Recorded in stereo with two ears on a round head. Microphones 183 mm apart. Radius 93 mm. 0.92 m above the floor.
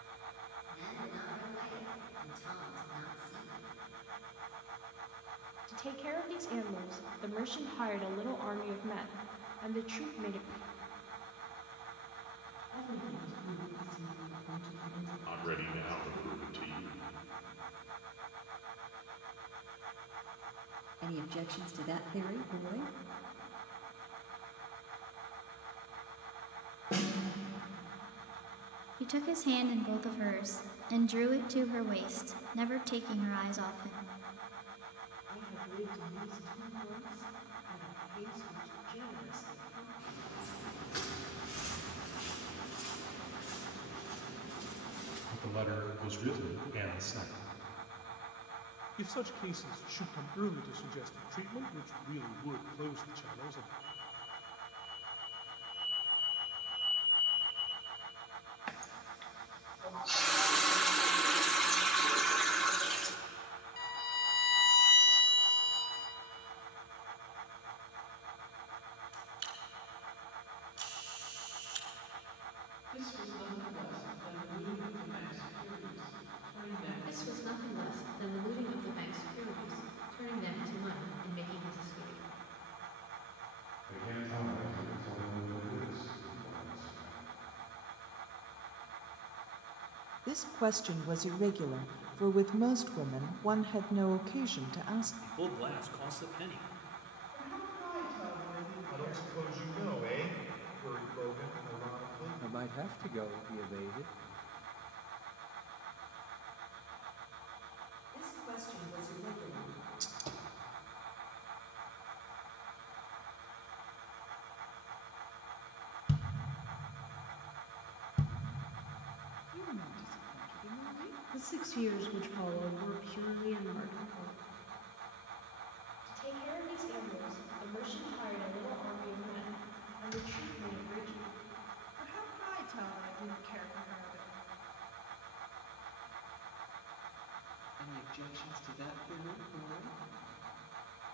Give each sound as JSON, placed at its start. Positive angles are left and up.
{"t": 0.7, "sound": "a woman speaking", "side_deg": 65, "distance_m": 5.0}
{"t": 5.7, "sound": "a woman speaking", "side_deg": -5, "distance_m": 1.0}
{"t": 10.5, "sound": "whispering", "side_deg": 0, "distance_m": 1.8}
{"t": 12.7, "sound": "a woman speaking", "side_deg": 80, "distance_m": 4.5}
{"t": 15.3, "sound": "a man speaking", "side_deg": 30, "distance_m": 1.8}
{"t": 21.0, "sound": "a woman speaking", "side_deg": -45, "distance_m": 0.8}
{"t": 26.9, "sound": "a snare drum", "side_deg": 15, "distance_m": 2.5}
{"t": 29.0, "sound": "a woman speaking", "side_deg": -50, "distance_m": 0.7}
{"t": 35.3, "sound": "a woman speaking", "side_deg": 40, "distance_m": 3.0}
{"t": 40.0, "sound": "footsteps", "side_deg": 80, "distance_m": 7.0}
{"t": 45.3, "sound": "a man speaking", "side_deg": -25, "distance_m": 1.9}
{"t": 49.0, "sound": "a man speaking", "side_deg": 20, "distance_m": 0.6}
{"t": 53.8, "sound": "an explosion", "side_deg": 65, "distance_m": 7.5}
{"t": 58.7, "sound": "a running tap", "side_deg": 0, "distance_m": 0.8}
{"t": 63.8, "sound": "a violin", "side_deg": 50, "distance_m": 0.8}
{"t": 69.1, "sound": "a camera shutter", "side_deg": -25, "distance_m": 1.5}
{"t": 72.9, "sound": "a woman speaking", "side_deg": 25, "distance_m": 7.0}
{"t": 77.1, "sound": "a woman speaking", "side_deg": 45, "distance_m": 3.5}
{"t": 83.9, "sound": "a man speaking", "side_deg": 20, "distance_m": 6.0}
{"t": 90.3, "sound": "a woman speaking", "side_deg": -20, "distance_m": 0.6}
{"t": 95.2, "sound": "a man speaking", "side_deg": -40, "distance_m": 1.0}
{"t": 97.3, "sound": "a woman speaking", "side_deg": 5, "distance_m": 4.0}
{"t": 98.9, "sound": "a man speaking", "side_deg": 0, "distance_m": 3.0}
{"t": 102.4, "sound": "a man speaking", "side_deg": -15, "distance_m": 0.6}
{"t": 108.1, "sound": "a woman speaking", "side_deg": 10, "distance_m": 5.0}
{"t": 110.0, "sound": "a gunshot", "side_deg": -40, "distance_m": 0.7}
{"t": 116.1, "sound": "a thud", "side_deg": 25, "distance_m": 0.8}
{"t": 119.5, "sound": "a woman speaking", "side_deg": 45, "distance_m": 0.8}
{"t": 121.3, "sound": "a woman speaking", "side_deg": 35, "distance_m": 1.1}
{"t": 126.1, "sound": "a woman speaking", "side_deg": 35, "distance_m": 4.0}
{"t": 130.1, "sound": "a gunshot", "side_deg": 30, "distance_m": 1.5}
{"t": 132.0, "sound": "a woman speaking", "side_deg": -45, "distance_m": 1.4}
{"t": 137.8, "sound": "a woman speaking", "side_deg": 45, "distance_m": 1.5}